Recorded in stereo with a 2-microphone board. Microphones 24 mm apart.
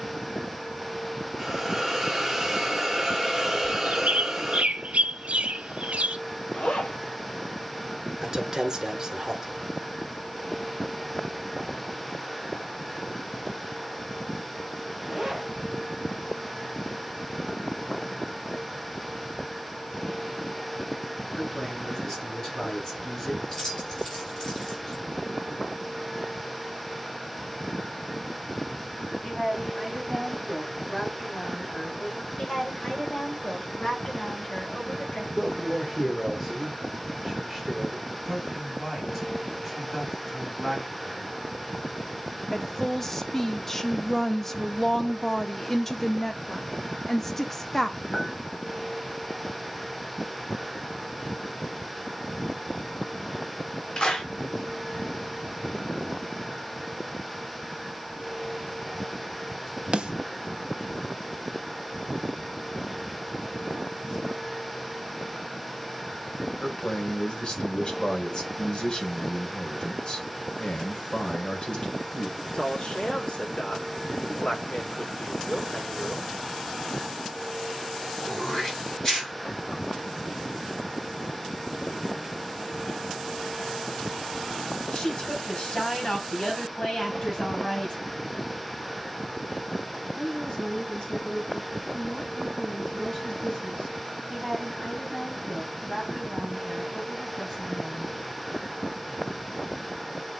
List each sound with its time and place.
1.4 s a hiss: 10° right (ahead or behind), 1.6 m
3.6 s a bird: 80° right, 0.8 m
6.5 s a zipper: 70° left (ahead or behind), 1.4 m
8.2 s a man speaking: 25° right (ahead or behind), 1.5 m
15.1 s a zipper: 5° right (ahead or behind), 3.5 m
21.4 s a man speaking: 25° left (ahead or behind), 5.5 m
23.4 s keys jangling: 20° left (ahead or behind), 4 m
29.2 s a woman speaking: 10° left (ahead or behind), 2.5 m
32.4 s a woman speaking: 35° left (ahead or behind), 2.5 m
35.4 s a man speaking: 10° right (ahead or behind), 2.0 m
38.2 s a man speaking: 15° left (ahead or behind), 4 m
42.5 s a woman speaking: 15° left (ahead or behind), 0.7 m
48.1 s a clink: 40° left (ahead or behind), 2.5 m
54.0 s a clap: 40° left (ahead or behind), 1.4 m
59.9 s a snare drum: 50° right (ahead or behind), 0.8 m
66.6 s a man speaking: 40° left (ahead or behind), 2 m
72.4 s a man speaking: 50° left (ahead or behind), 1.9 m
78.2 s throat clearing: 25° left (ahead or behind), 4 m
84.9 s a woman speaking: 40° left (ahead or behind), 3.5 m
90.2 s a woman speaking: 35° left (ahead or behind), 4 m
94.3 s a woman speaking: 10° right (ahead or behind), 2.5 m